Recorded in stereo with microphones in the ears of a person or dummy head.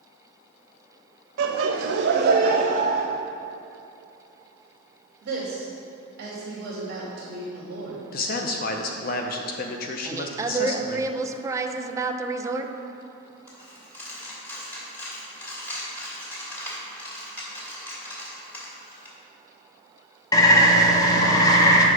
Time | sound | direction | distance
1.4 | laughter | 70° right (ahead or behind) | 0.9 m
5.2 | a woman speaking | 60° right (ahead or behind) | 2.5 m
8.1 | a man speaking | 50° left (ahead or behind) | 0.8 m
10.1 | a woman speaking | 20° right (ahead or behind) | 0.6 m
13.5 | a dropped coin | 15° left (ahead or behind) | 2.5 m
20.3 | a bird | 25° left (ahead or behind) | 1.2 m